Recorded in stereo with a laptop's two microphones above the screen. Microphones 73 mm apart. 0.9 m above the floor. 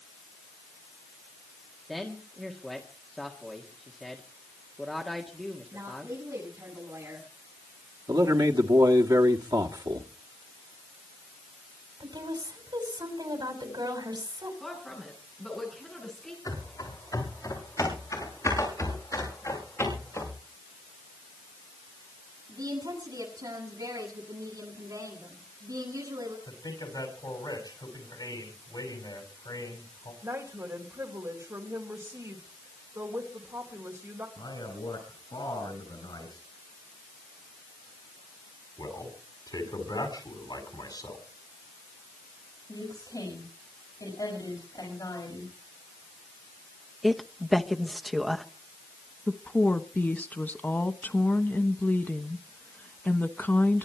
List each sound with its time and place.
1.9 s a man speaking: centre (ahead or behind), 1.6 m
5.7 s a woman speaking: 45° right (ahead or behind), 8 m
8.1 s a man speaking: 75° right (ahead or behind), 1.5 m
12.0 s a woman speaking: 75° right (ahead or behind), 6 m
14.6 s a woman speaking: 5° left (ahead or behind), 7.5 m
16.5 s running footsteps: 60° left (ahead or behind), 6.5 m; by 20.4 s 45° left (ahead or behind), 8 m
22.5 s a woman speaking: 60° right (ahead or behind), 9.5 m
26.5 s a man speaking: 70° left (ahead or behind), 6 m
30.2 s a woman speaking: 50° right (ahead or behind), 3 m
34.4 s a man speaking: 85° left, 4.5 m
38.8 s a man speaking: 70° left (ahead or behind), 5.5 m
42.7 s a woman speaking: 60° left (ahead or behind), 6 m
47.0 s a woman speaking: centre (ahead or behind), 0.9 m
49.3 s a woman speaking: 25° left (ahead or behind), 1.0 m